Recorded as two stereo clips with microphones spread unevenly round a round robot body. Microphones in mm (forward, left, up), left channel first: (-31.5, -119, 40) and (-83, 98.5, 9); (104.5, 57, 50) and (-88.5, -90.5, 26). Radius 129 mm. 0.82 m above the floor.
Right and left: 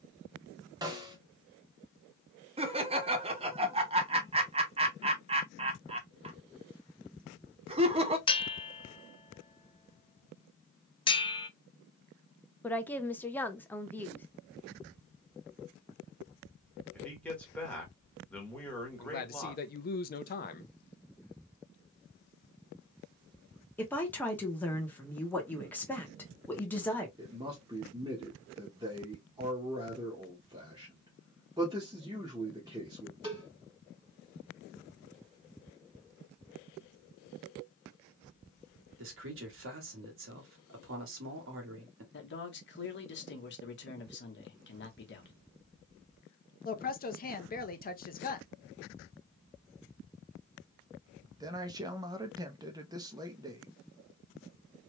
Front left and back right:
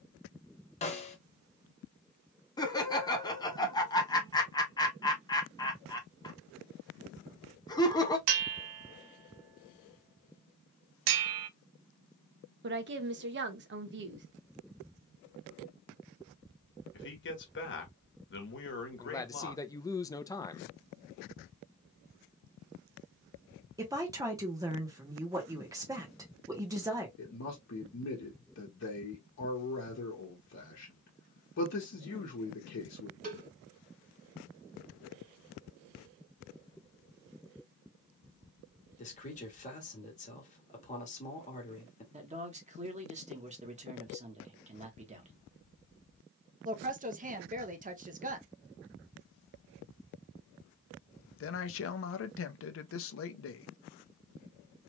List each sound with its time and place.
0.8 s a snare drum: 30° left, 0.6 m
2.6 s laughter: 105° left, 0.8 m
8.3 s a bell: 140° right, 0.5 m
12.6 s a woman speaking: 165° right, 0.8 m
16.9 s a man speaking: 15° left, 1.3 m
19.0 s a man speaking: 40° right, 0.5 m
23.8 s a woman speaking: 165° right, 1.0 m
27.2 s a man speaking: 45° left, 1.2 m
33.2 s a cowbell: 170° left, 2 m
39.0 s a man speaking: 100° left, 1.6 m
42.1 s a man speaking: 100° right, 1.2 m
46.6 s a woman speaking: 115° right, 0.8 m
51.4 s a man speaking: 40° left, 0.6 m